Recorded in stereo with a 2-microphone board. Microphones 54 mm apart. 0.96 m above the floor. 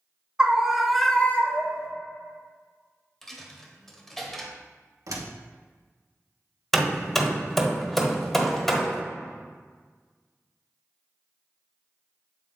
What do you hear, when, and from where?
0.4 s a scream: 15° right (ahead or behind), 1.4 m; by 1.9 s 45° left (ahead or behind), 0.9 m
3.2 s a dropped coin: 5° left (ahead or behind), 1.0 m
5.1 s a door slam: 85° right, 0.9 m
6.7 s hammering: 5° left (ahead or behind), 1.1 m